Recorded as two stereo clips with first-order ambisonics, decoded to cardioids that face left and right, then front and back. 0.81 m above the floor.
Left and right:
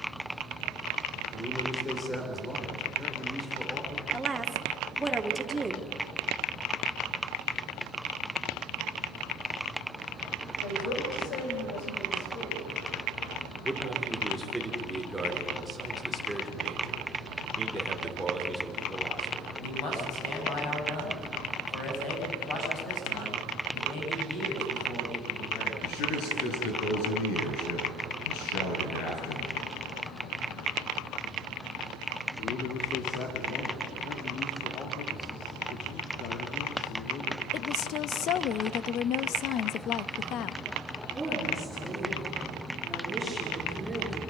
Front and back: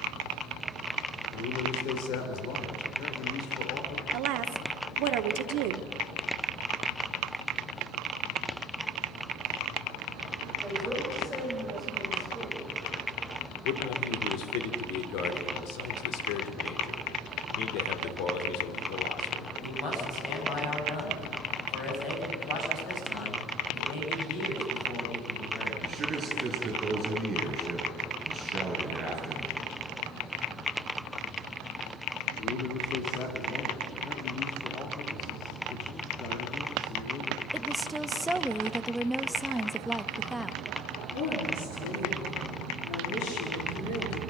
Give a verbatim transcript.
Even if they sat as large, apparently used for all. Alas, what are we to do? Would not he who is fitted to be a guardian, besides the spiritual nature, need to have the qualities of a philosopher? We must stand by our guns, for if they can crush us this time, it may be years before we can be heard. Shouldest as the goes in the airship, and shouted after me. It was still so early that there were no signs of life without. Oh, I wish you would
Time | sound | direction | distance
1.3 | a man speaking | 10° left | 3 m
4.1 | a woman speaking | 170° right | 1.5 m
10.6 | a woman speaking | 90° left | 4 m
13.7 | a man speaking | 5° right | 3 m
19.6 | a man speaking | 50° left | 6 m
25.8 | a man speaking | 120° left | 7.5 m
32.4 | a man speaking | 50° left | 2.5 m
37.5 | a woman speaking | 95° left | 0.6 m
41.1 | a woman speaking | 5° left | 9 m